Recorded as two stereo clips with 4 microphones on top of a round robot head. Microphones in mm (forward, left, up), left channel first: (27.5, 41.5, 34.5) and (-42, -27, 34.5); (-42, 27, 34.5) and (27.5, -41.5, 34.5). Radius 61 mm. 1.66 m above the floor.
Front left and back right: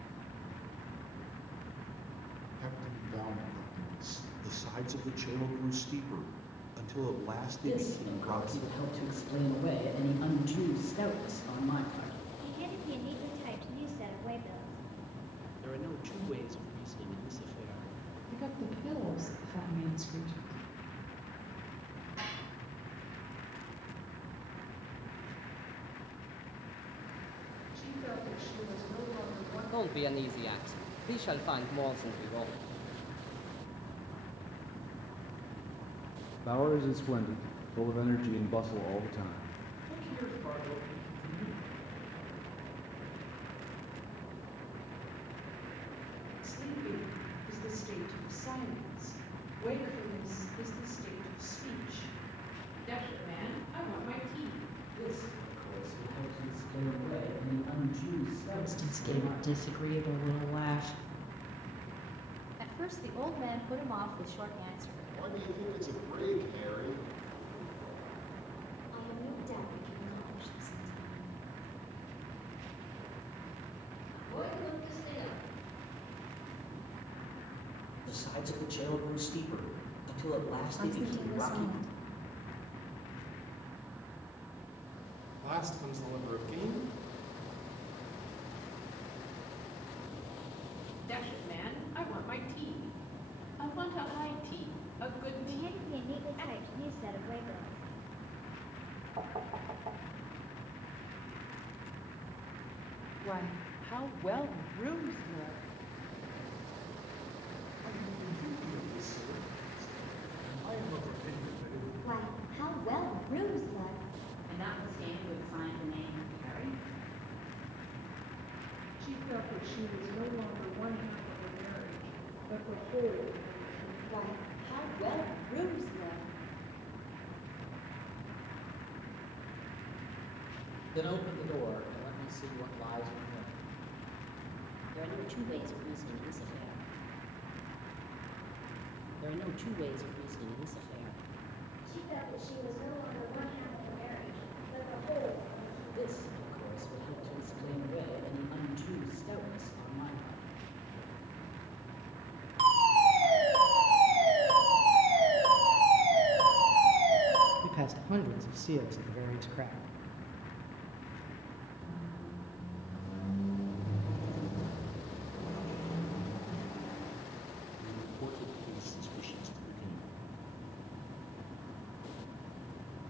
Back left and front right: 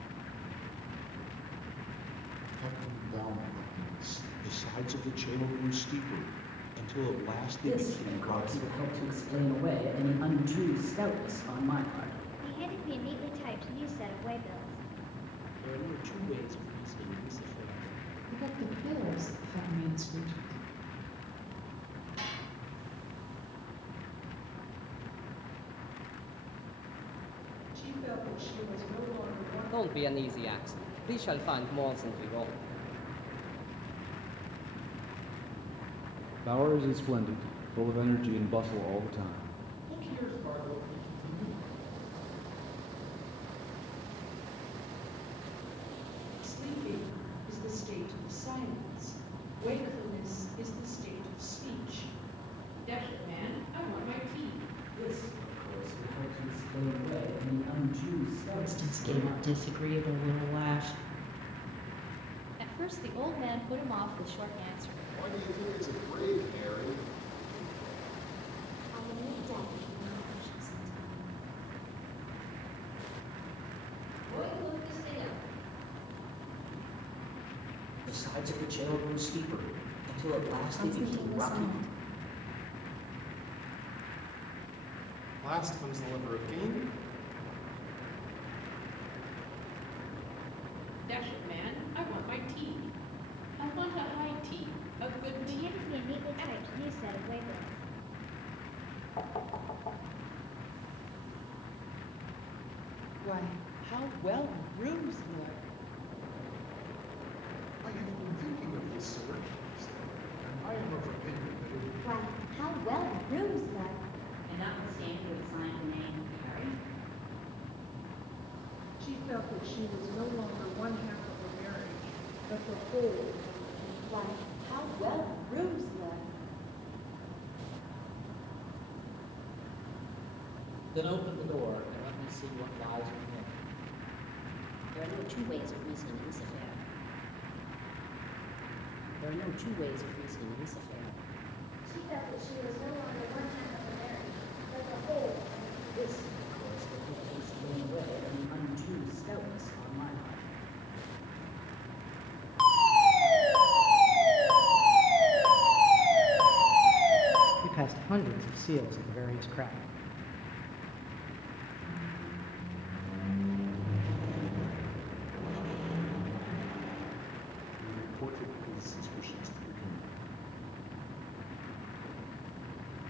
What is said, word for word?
Heading down the sides of the channel grew steeper, until at last they this, became of course, would help to explain away any undue stoutness on my part. You can if you neatly typed new set of waybills. There are no two ways of reasoning in this affair. What about the pillows that the fat man screeched with? She felt that she was no longer one. Don't be uneasy, Axe. We shall find more as we go. Bowers is splendid, full of energy and bustle all the time. Look here, Fargo. Sleeping is the state of silence. Wakefulness is the state of speech. Desperate man, I want my tea. This, of course, would help to explain away any undue stoutness. Constance gave a disagreeable little laugh. At first, the old man put him off with short answers. Why do you think it's a break, Harry? I am not down to knowledge, she said. Going to look this thing up. The sides of the channel grew steeper, until at last they became rocky. Last comes the liver of game. Desperate man, I want my tea. I want a high tea. A good tea. You handed me a neatly typed new set of waybills. Why, how well the rooms look. I have been thinking of this, sir. I am of opinion that it would... Why, how well the rooms look. And notwithstanding would assign the name Harry. She felt that she was no longer one half of a marriage, but the whole. Why, how well the rooms look. Then open the door and let me see what lies within. There are no two ways of reasoning in this affair. There are no two ways of reasoning in this affair. She felt that she was no longer one half of a marriage, but the whole. This, of course, would help to explain away any undue stoutness on my part. We passed hundreds of seals at the various craft. We reported his suspicions to the commander.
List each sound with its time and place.
2.6 s a man speaking: 85° right, 1.8 m
4.4 s a man speaking: 165° left, 1.3 m
7.7 s a man speaking: 25° left, 2.5 m
12.4 s a woman speaking: 140° right, 2 m
15.6 s a woman speaking: 140° left, 1.4 m
18.3 s a woman speaking: 55° right, 1.6 m
22.2 s dishes clattering: 70° right, 8.5 m
27.8 s a woman speaking: 40° right, 6 m
29.7 s a man speaking: 85° left, 0.7 m
36.5 s a man speaking: 10° right, 0.5 m
39.9 s a man speaking: 40° right, 6.5 m
46.4 s a woman speaking: 35° right, 5.5 m
52.9 s a woman speaking: 45° right, 3 m
55.0 s a man speaking: 10° right, 6 m
58.5 s a woman speaking: 10° right, 1.4 m
62.6 s a woman speaking: 75° right, 1.4 m
65.2 s a man speaking: 175° right, 3 m
68.9 s a woman speaking: 15° left, 3.5 m
74.1 s a woman speaking: 10° right, 6 m
78.0 s a man speaking: 5° left, 3 m
80.8 s a woman speaking: 85° right, 1.6 m
85.4 s a man speaking: 125° right, 2.5 m
91.1 s a woman speaking: 30° right, 2.5 m
95.5 s a woman speaking: 65° right, 0.9 m
99.2 s knocking: straight behind, 0.8 m
103.2 s a woman speaking: 120° left, 0.9 m
107.8 s a man speaking: 135° right, 4.5 m
112.0 s a woman speaking: 50° left, 1.4 m
114.5 s a woman speaking: 70° right, 2.5 m
119.0 s a woman speaking: 145° right, 1.8 m
124.1 s a woman speaking: 10° left, 3.5 m
130.9 s a man speaking: 5° right, 2 m
134.9 s a woman speaking: 140° right, 2 m
139.2 s a woman speaking: 165° right, 1.0 m
141.8 s a woman speaking: 15° left, 8.5 m
145.9 s a man speaking: 75° left, 2.5 m
152.6 s a fire alarm: 130° right, 1.9 m
157.6 s a man speaking: 150° right, 0.7 m
161.8 s a squeak: 30° left, 0.6 m
167.8 s a man speaking: 65° left, 1.2 m